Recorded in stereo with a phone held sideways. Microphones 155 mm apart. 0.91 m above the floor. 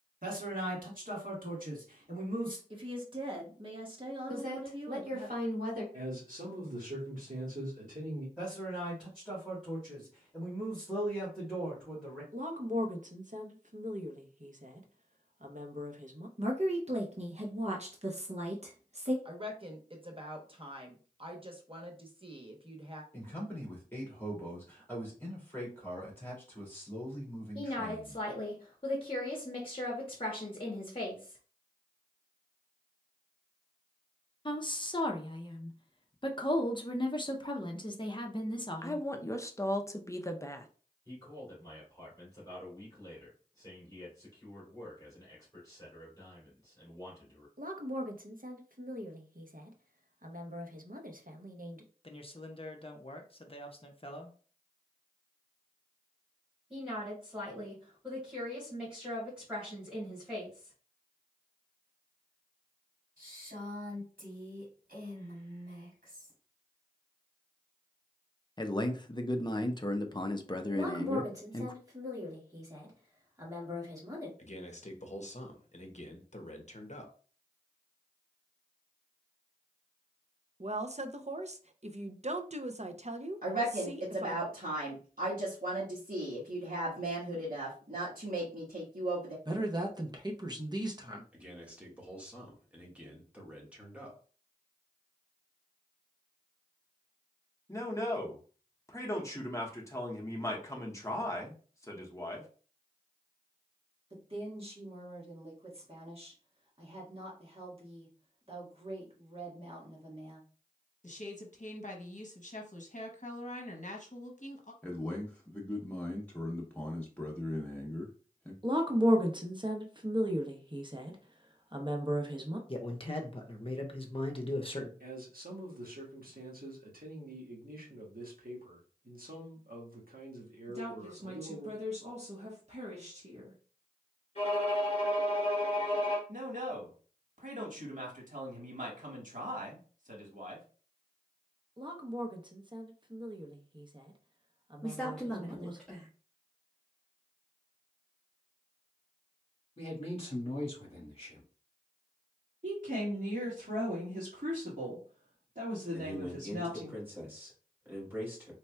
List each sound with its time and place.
0.2 s a man speaking: 65° right (ahead or behind), 1.6 m
2.7 s a woman speaking: 35° right (ahead or behind), 1.2 m
4.3 s a woman speaking: 70° right (ahead or behind), 1.7 m
5.9 s a man speaking: 60° right (ahead or behind), 1.3 m
8.4 s a man speaking: centre (ahead or behind), 2.5 m
12.3 s a woman speaking: 55° right (ahead or behind), 0.8 m
16.4 s a woman speaking: 45° right (ahead or behind), 0.7 m
19.2 s a woman speaking: 35° right (ahead or behind), 0.9 m
23.1 s a man speaking: 15° left (ahead or behind), 2 m
27.6 s a woman speaking: 35° left (ahead or behind), 0.8 m
34.5 s a woman speaking: 30° left (ahead or behind), 0.5 m
38.8 s a woman speaking: 20° left (ahead or behind), 0.5 m
41.0 s a man speaking: 25° left (ahead or behind), 2.5 m
47.6 s a woman speaking: 65° right (ahead or behind), 0.7 m
52.0 s a man speaking: 40° left (ahead or behind), 0.7 m
56.7 s a woman speaking: 5° right (ahead or behind), 2.5 m
63.2 s a woman speaking: 70° right (ahead or behind), 2.5 m
68.6 s a man speaking: 30° left (ahead or behind), 0.5 m
70.7 s a woman speaking: 20° right (ahead or behind), 1.7 m
74.4 s a man speaking: 50° left (ahead or behind), 0.8 m
80.6 s a woman speaking: 45° right (ahead or behind), 0.5 m
83.4 s a woman speaking: 70° right (ahead or behind), 1.2 m
89.5 s a woman speaking: 25° right (ahead or behind), 0.7 m
91.3 s a man speaking: 10° right (ahead or behind), 1.3 m
97.7 s a man speaking: 20° left (ahead or behind), 1.0 m
104.1 s a woman speaking: 40° right (ahead or behind), 1.5 m
111.0 s a woman speaking: 55° left (ahead or behind), 0.9 m
114.8 s a man speaking: 10° left (ahead or behind), 0.6 m
118.6 s a woman speaking: 30° right (ahead or behind), 0.7 m
122.7 s a man speaking: 35° left (ahead or behind), 0.7 m
125.0 s a man speaking: 70° right (ahead or behind), 1.2 m
130.7 s a woman speaking: 45° right (ahead or behind), 1.2 m
134.3 s a violin: 40° left (ahead or behind), 2 m
136.3 s a man speaking: 55° right (ahead or behind), 1.4 m
141.8 s a woman speaking: 30° right (ahead or behind), 0.7 m
144.8 s a woman speaking: 5° left (ahead or behind), 1.2 m
149.8 s a man speaking: 40° left (ahead or behind), 1.5 m
152.6 s a woman speaking: 60° right (ahead or behind), 1.8 m
155.9 s a man speaking: 15° right (ahead or behind), 2.5 m